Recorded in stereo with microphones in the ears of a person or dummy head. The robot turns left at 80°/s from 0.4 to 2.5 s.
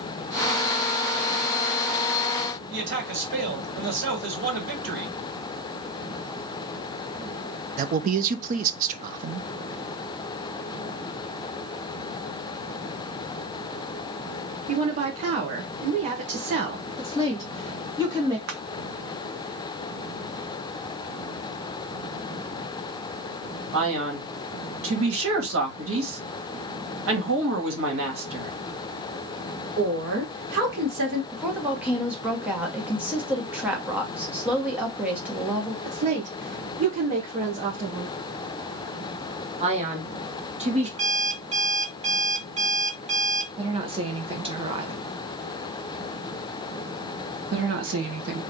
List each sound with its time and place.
2.7 s a man speaking: 65° right (ahead or behind), 2.5 m
7.8 s a man speaking: 45° right (ahead or behind), 0.6 m
14.7 s a woman speaking: 45° right (ahead or behind), 1.3 m
17.0 s a woman speaking: 20° right (ahead or behind), 2 m
18.5 s crushing: 55° right (ahead or behind), 1.0 m
23.7 s a man speaking: 80° right, 2.5 m
29.8 s a woman speaking: 65° right (ahead or behind), 2 m
31.3 s a woman speaking: 10° right (ahead or behind), 1.4 m
35.9 s a woman speaking: 40° right (ahead or behind), 1.3 m
39.6 s a man speaking: 35° right (ahead or behind), 1.8 m
41.0 s an alarm clock: 40° right (ahead or behind), 1.4 m
43.6 s a woman speaking: 30° right (ahead or behind), 1.2 m
47.5 s a woman speaking: 75° right (ahead or behind), 1.6 m